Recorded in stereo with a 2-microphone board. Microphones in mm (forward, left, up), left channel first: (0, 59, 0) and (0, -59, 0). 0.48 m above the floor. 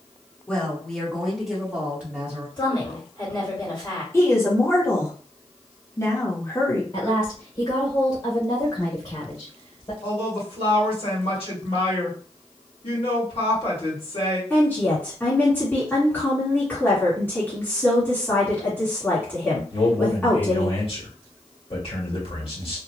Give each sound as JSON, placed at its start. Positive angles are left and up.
{"t": 0.5, "sound": "a woman speaking", "side_deg": 10, "distance_m": 1.3}
{"t": 2.6, "sound": "a woman speaking", "side_deg": 40, "distance_m": 2.0}
{"t": 4.1, "sound": "a woman speaking", "side_deg": 20, "distance_m": 1.0}
{"t": 6.9, "sound": "a woman speaking", "side_deg": 45, "distance_m": 1.4}
{"t": 10.0, "sound": "a woman speaking", "side_deg": 50, "distance_m": 1.8}
{"t": 14.5, "sound": "a woman speaking", "side_deg": 15, "distance_m": 1.3}
{"t": 19.7, "sound": "a man speaking", "side_deg": 55, "distance_m": 2.0}